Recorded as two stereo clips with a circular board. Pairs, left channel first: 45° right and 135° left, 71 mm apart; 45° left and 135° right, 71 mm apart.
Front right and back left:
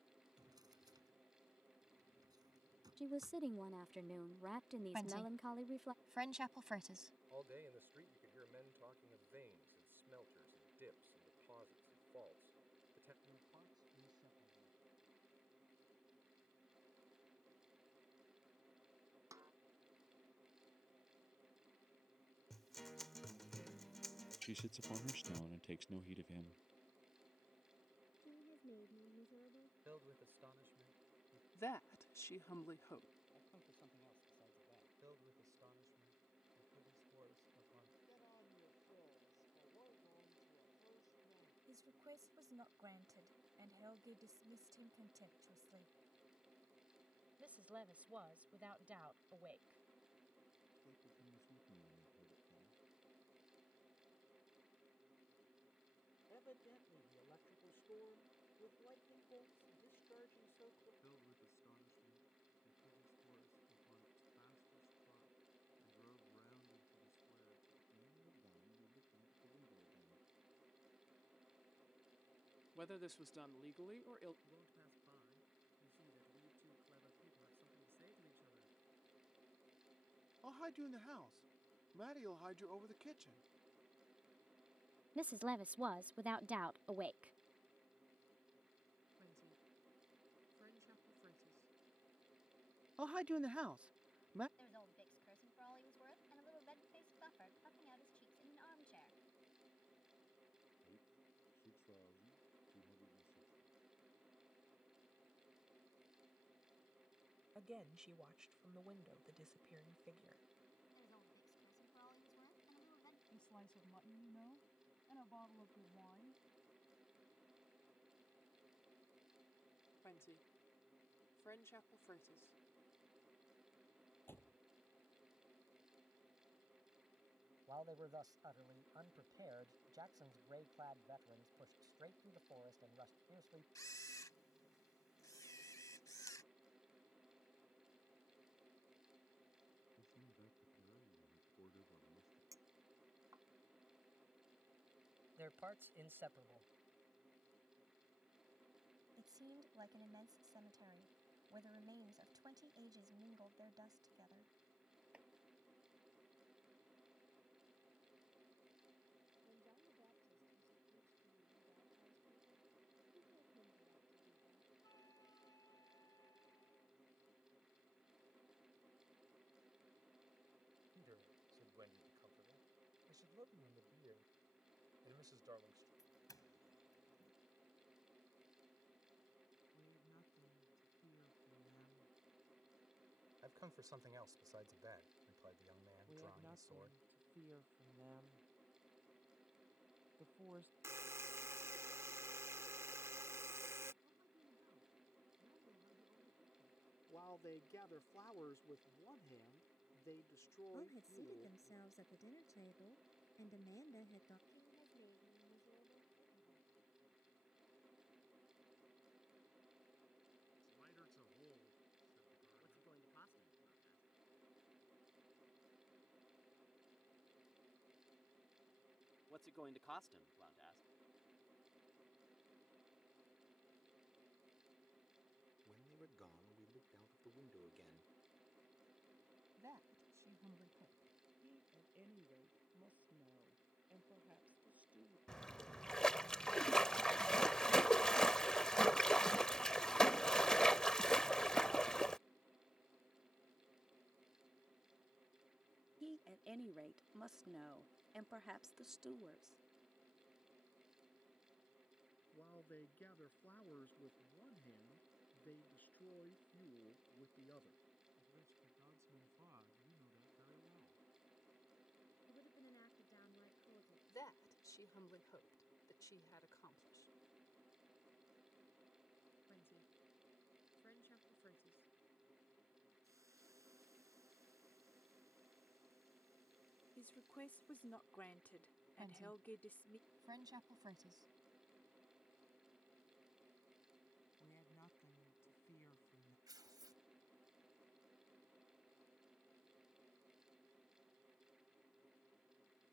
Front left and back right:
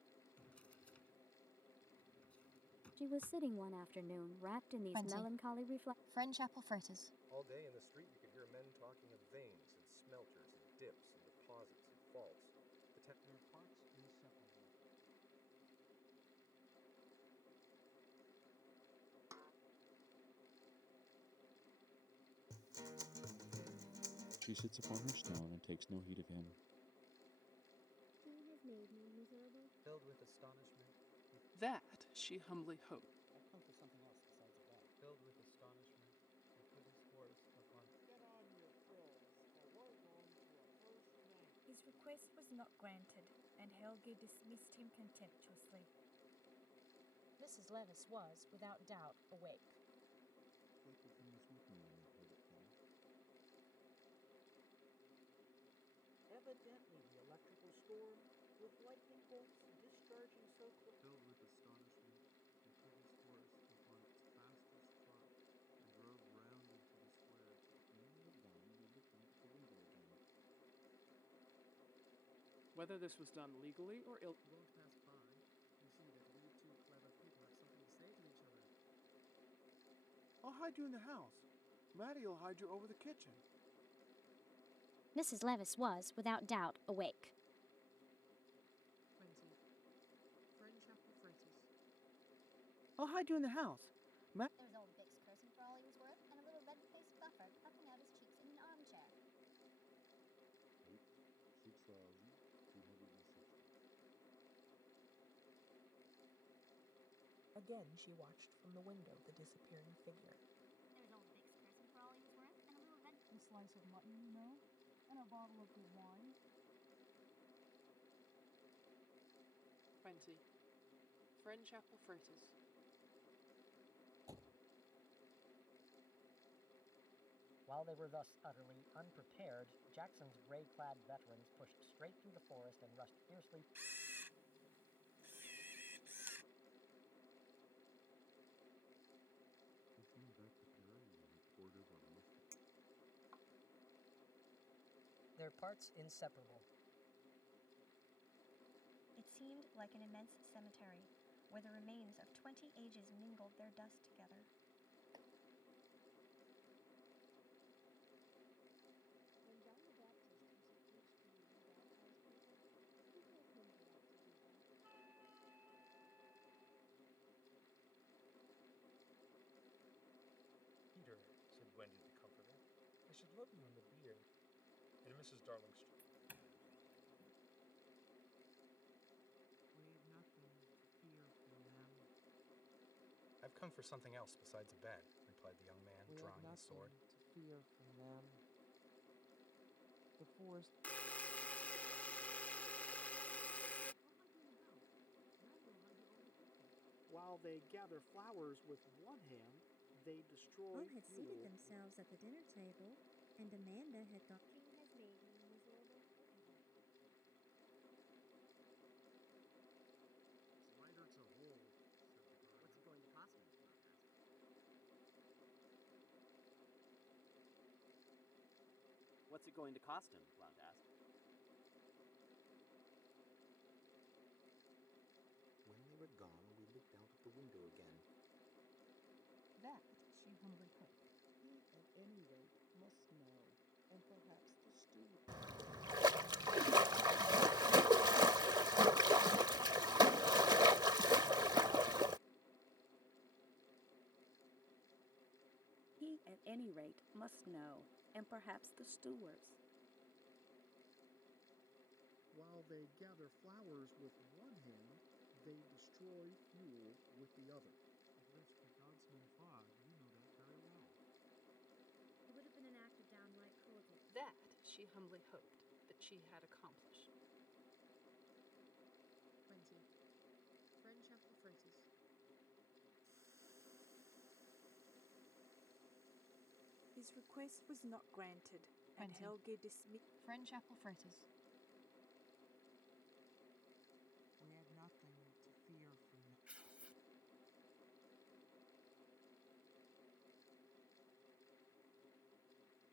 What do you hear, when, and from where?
0.4 s a drawer: 115° left
3.0 s a woman speaking: 145° right
4.9 s a woman speaking: 145° right
7.3 s a man speaking: 170° right
13.2 s a man speaking: 130° left
19.3 s a snare drum: straight behind
22.5 s a guitar: 130° right
24.4 s a man speaking: 135° right
28.2 s a woman speaking: 95° right
29.9 s a man speaking: 170° right
31.6 s a woman speaking: 35° right
33.3 s a man speaking: 115° right
35.0 s a man speaking: 110° left
38.1 s a woman speaking: 80° right
41.7 s a woman speaking: 165° left
47.4 s a woman speaking: 155° right
50.7 s a man speaking: 90° right
56.3 s a man speaking: 90° right
61.0 s a man speaking: 95° right
67.9 s a man speaking: 170° left
72.8 s a woman speaking: 135° right
74.4 s a man speaking: 165° right
80.4 s a man speaking: 150° right
85.2 s a woman speaking: 140° left
89.2 s a woman speaking: straight behind
93.0 s a man speaking: 170° right
94.6 s a woman speaking: 115° right
100.8 s a man speaking: 100° right
107.5 s a woman speaking: 145° right
111.0 s a woman speaking: 70° right
113.3 s a woman speaking: 120° right
120.0 s a woman speaking: 75° right
124.3 s a door slam: 100° right
127.7 s a man speaking: 150° left
133.8 s a camera shutter: 75° right
140.0 s a man speaking: 75° right
142.5 s a clink: 170° left
145.4 s a man speaking: 80° left
149.2 s a woman speaking: 120° left
155.1 s chopping: 150° right
159.4 s a woman speaking: 175° right
164.8 s a flute: 75° right
170.9 s a man speaking: 125° left
176.0 s a doorbell: 75° right
179.7 s a woman speaking: 75° right
183.4 s a man speaking: 130° left
186.1 s a woman speaking: 160° right
190.8 s a buzzer: 105° left
194.0 s a man speaking: 160° left
197.1 s a man speaking: 10° right
200.7 s a woman speaking: 85° right
204.5 s a woman speaking: 80° right
210.6 s a man speaking: 130° right
212.6 s a man speaking: 100° right
219.3 s a man speaking: 40° left
225.7 s a man speaking: 130° right
229.6 s a woman speaking: straight behind
231.4 s a woman speaking: 155° right
235.3 s a splash: 125° right
246.0 s a woman speaking: 155° right
252.3 s a man speaking: 110° right
258.2 s a man speaking: straight behind
262.3 s a woman speaking: 75° right
264.1 s a woman speaking: 70° right
269.5 s a woman speaking: 100° right
273.0 s a hiss: straight behind
277.0 s a woman speaking: 105° right
279.0 s a woman speaking: 150° left
284.4 s a woman speaking: 95° right
286.5 s tearing paper: 150° left